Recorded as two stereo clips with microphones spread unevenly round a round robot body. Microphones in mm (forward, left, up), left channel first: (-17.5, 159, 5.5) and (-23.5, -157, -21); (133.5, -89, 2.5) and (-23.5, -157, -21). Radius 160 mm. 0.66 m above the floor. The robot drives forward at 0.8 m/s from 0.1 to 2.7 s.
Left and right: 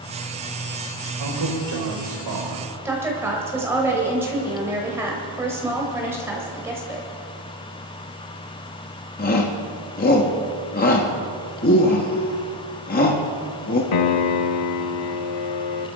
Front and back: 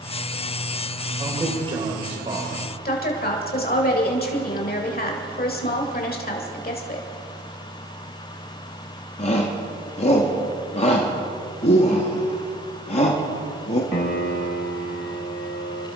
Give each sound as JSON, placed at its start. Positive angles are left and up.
{"t": 1.2, "sound": "a man speaking", "azimuth_deg": -90, "distance_m": 2.5}
{"t": 2.9, "sound": "a woman speaking", "azimuth_deg": -10, "distance_m": 2.5}
{"t": 9.2, "sound": "a shout", "azimuth_deg": 50, "distance_m": 1.1}
{"t": 13.9, "sound": "a piano", "azimuth_deg": 85, "distance_m": 0.9}